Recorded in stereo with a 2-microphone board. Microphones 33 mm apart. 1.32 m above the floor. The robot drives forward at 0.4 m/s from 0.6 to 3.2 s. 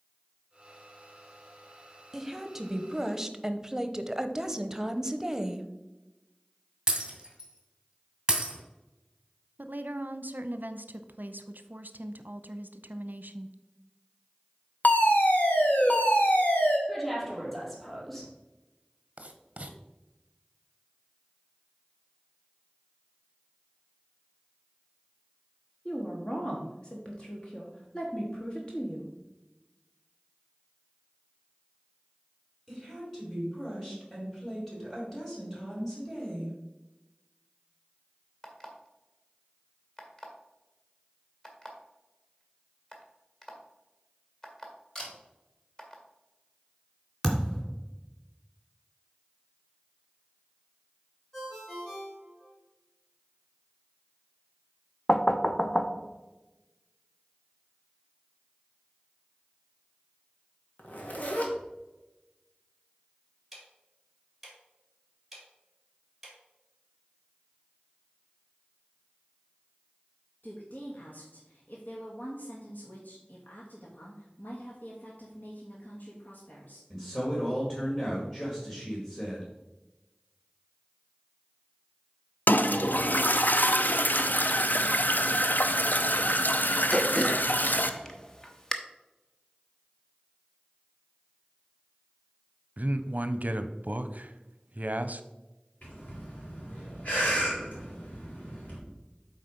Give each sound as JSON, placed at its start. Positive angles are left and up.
{"t": 2.1, "sound": "a woman speaking", "side_deg": -10, "distance_m": 1.1}
{"t": 6.9, "sound": "breaking glass", "side_deg": -20, "distance_m": 2.0}
{"t": 9.6, "sound": "a woman speaking", "side_deg": -70, "distance_m": 0.6}
{"t": 14.8, "sound": "a fire alarm", "side_deg": 55, "distance_m": 1.5}
{"t": 16.9, "sound": "a woman speaking", "side_deg": 10, "distance_m": 3.5}
{"t": 19.2, "sound": "writing", "side_deg": -45, "distance_m": 0.8}
{"t": 25.9, "sound": "a woman speaking", "side_deg": 25, "distance_m": 1.1}
{"t": 32.7, "sound": "a woman speaking", "side_deg": 5, "distance_m": 4.0}
{"t": 38.4, "sound": "an alarm clock", "side_deg": 25, "distance_m": 1.8}
{"t": 45.0, "sound": "a camera shutter", "side_deg": 15, "distance_m": 4.0}
{"t": 47.2, "sound": "a thud", "side_deg": 10, "distance_m": 2.0}
{"t": 51.3, "sound": "a ringtone", "side_deg": 15, "distance_m": 3.5}
{"t": 55.1, "sound": "knocking", "side_deg": 20, "distance_m": 0.5}
{"t": 60.8, "sound": "a zipper", "side_deg": 50, "distance_m": 1.7}
{"t": 63.5, "sound": "ticking", "side_deg": 0, "distance_m": 3.5}
{"t": 70.4, "sound": "a woman speaking", "side_deg": 60, "distance_m": 1.5}
{"t": 76.9, "sound": "a man speaking", "side_deg": 25, "distance_m": 2.0}
{"t": 82.5, "sound": "a toilet flushing", "side_deg": 70, "distance_m": 0.6}
{"t": 86.9, "sound": "throat clearing", "side_deg": 25, "distance_m": 0.7}
{"t": 92.8, "sound": "a man speaking", "side_deg": -60, "distance_m": 0.6}
{"t": 95.8, "sound": "breathing", "side_deg": 55, "distance_m": 3.5}